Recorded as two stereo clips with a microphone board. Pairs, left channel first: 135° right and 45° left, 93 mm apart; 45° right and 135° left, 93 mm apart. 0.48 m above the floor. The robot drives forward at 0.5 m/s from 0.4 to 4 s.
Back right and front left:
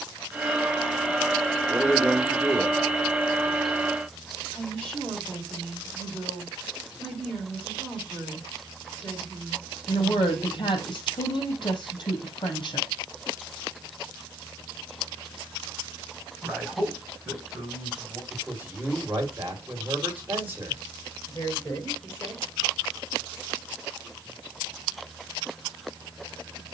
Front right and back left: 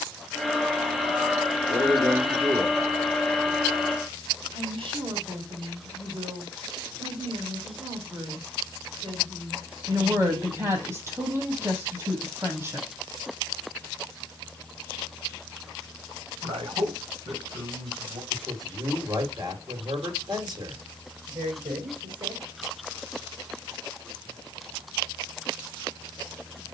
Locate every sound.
1.7 s a man speaking: 125° left, 1.7 m; by 2.9 s 145° left, 2.0 m
4.5 s a woman speaking: 150° left, 3 m
9.9 s a woman speaking: 165° right, 2.5 m
16.4 s a man speaking: 135° left, 3 m
18.3 s a man speaking: 110° left, 2.5 m
21.3 s a woman speaking: 170° left, 5.5 m